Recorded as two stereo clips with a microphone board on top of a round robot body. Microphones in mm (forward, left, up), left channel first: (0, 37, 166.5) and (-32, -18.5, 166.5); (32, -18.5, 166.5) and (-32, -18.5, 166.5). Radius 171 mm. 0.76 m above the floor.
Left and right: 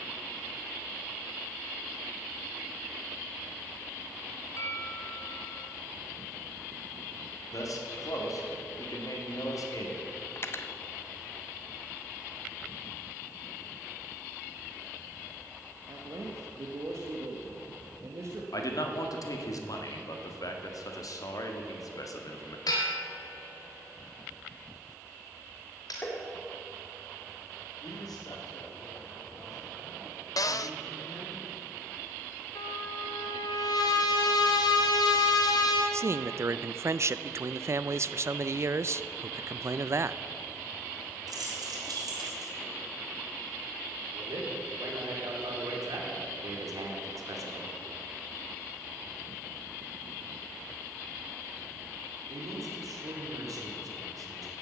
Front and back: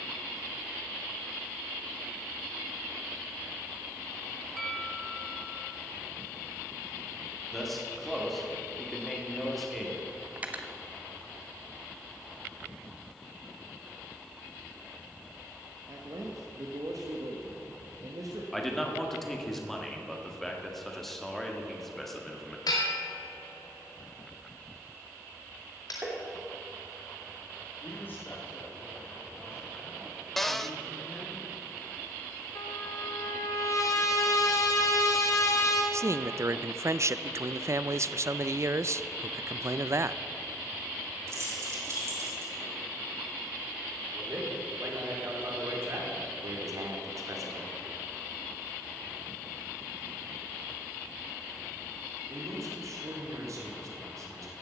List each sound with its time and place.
4.6 s a bell: 90° left, 1.6 m
7.5 s a man speaking: 85° left, 2 m
10.4 s cutlery clinking: 110° left, 0.7 m
15.9 s a man speaking: 160° right, 1.4 m
18.5 s a man speaking: 85° left, 1.7 m
22.7 s a bell: 30° left, 0.6 m
26.0 s tapping: 120° left, 2 m
27.8 s a man speaking: 55° left, 2 m
30.4 s a cupboard door: 85° left, 0.5 m
32.5 s a trumpet: 45° left, 0.5 m
35.9 s a man speaking: 150° right, 0.5 m
41.3 s keys jangling: 140° right, 3.5 m
44.1 s a man speaking: 135° right, 3 m
46.4 s a man speaking: 150° right, 2.5 m
52.3 s a man speaking: 145° right, 2.5 m